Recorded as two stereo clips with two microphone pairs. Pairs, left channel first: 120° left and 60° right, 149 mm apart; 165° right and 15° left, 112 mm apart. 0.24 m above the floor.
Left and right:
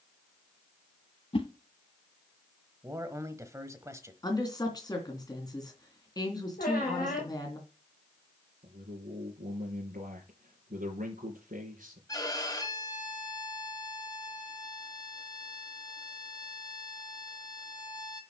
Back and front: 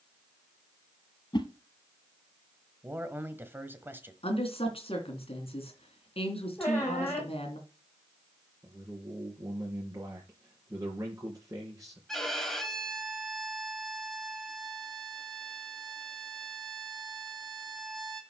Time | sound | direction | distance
1.3 | a whoosh | 160° left | 1.0 m
2.8 | a man speaking | 25° right | 1.3 m
4.2 | a woman speaking | straight behind | 3 m
6.6 | a squeak | 130° left | 4 m
8.6 | a man speaking | 40° right | 3 m
12.1 | a violin | 115° left | 1.7 m